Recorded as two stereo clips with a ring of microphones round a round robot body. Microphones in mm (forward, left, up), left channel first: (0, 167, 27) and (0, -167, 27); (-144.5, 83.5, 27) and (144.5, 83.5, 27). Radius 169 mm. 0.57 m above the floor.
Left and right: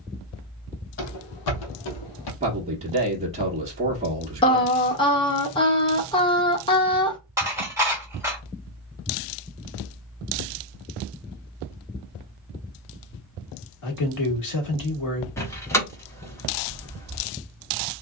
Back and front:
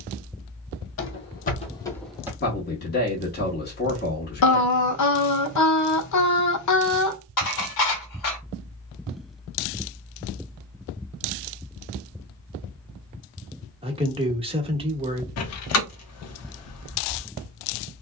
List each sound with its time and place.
1.0 s running footsteps: 140° left, 1.1 m; by 2.3 s 80° left, 1.1 m
2.4 s a man speaking: 150° right, 1.1 m
4.4 s singing: 165° left, 0.7 m
7.4 s dishes clattering: 170° right, 1.3 m
13.8 s a man speaking: 70° left, 1.3 m
15.4 s a door slam: 170° left, 0.9 m